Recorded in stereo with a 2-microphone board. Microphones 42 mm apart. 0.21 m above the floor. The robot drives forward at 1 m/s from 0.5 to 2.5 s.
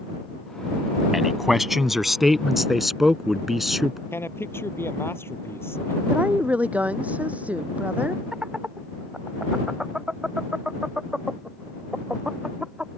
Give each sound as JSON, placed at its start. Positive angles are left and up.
{"t": 1.1, "sound": "a man speaking", "side_deg": -10}
{"t": 4.1, "sound": "a man speaking", "side_deg": 75}
{"t": 6.1, "sound": "a woman speaking", "side_deg": -35}
{"t": 8.3, "sound": "laughter", "side_deg": -20}